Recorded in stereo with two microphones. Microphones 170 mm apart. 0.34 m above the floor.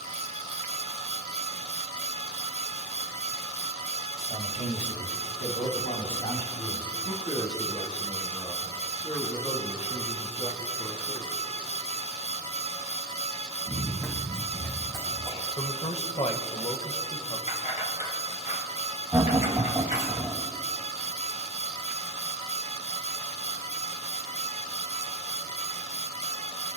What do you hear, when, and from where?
4.2 s a man speaking: 35° left (ahead or behind), 1.9 m; by 7.0 s 55° left (ahead or behind), 3.5 m
7.0 s a man speaking: 40° left (ahead or behind), 3 m
13.7 s running footsteps: 15° left (ahead or behind), 5 m; by 15.5 s 30° left (ahead or behind), 6 m
15.6 s a man speaking: 40° left (ahead or behind), 1.3 m
17.5 s keys jangling: 50° left (ahead or behind), 4 m
19.1 s laughter: 20° right (ahead or behind), 2.5 m